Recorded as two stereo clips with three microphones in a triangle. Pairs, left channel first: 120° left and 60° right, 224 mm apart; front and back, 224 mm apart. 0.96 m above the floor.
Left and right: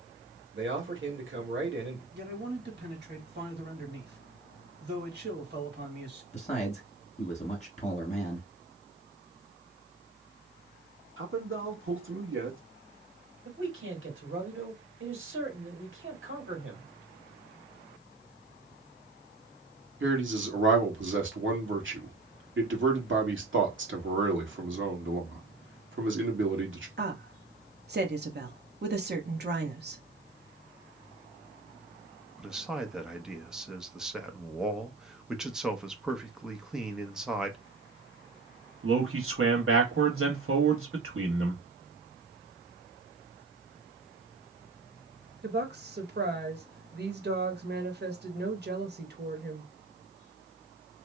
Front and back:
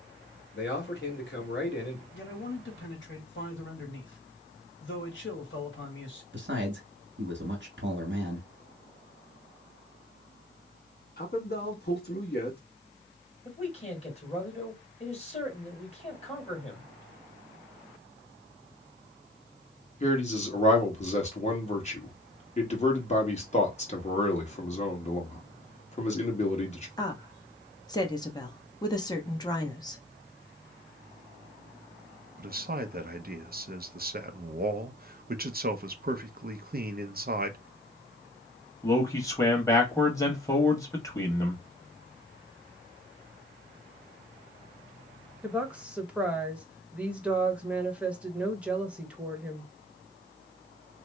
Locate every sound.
0.5 s a man speaking: 35° right, 1.5 m
2.1 s a man speaking: 25° right, 1.7 m
6.3 s a man speaking: 170° left, 1.1 m
11.2 s a man speaking: 40° right, 1.3 m
13.4 s a man speaking: 60° right, 1.9 m
20.0 s a man speaking: 55° right, 1.4 m
27.0 s a woman speaking: 70° right, 0.9 m
32.4 s a man speaking: 145° right, 0.6 m
38.8 s a man speaking: 75° right, 1.3 m
45.4 s a woman speaking: 95° right, 1.0 m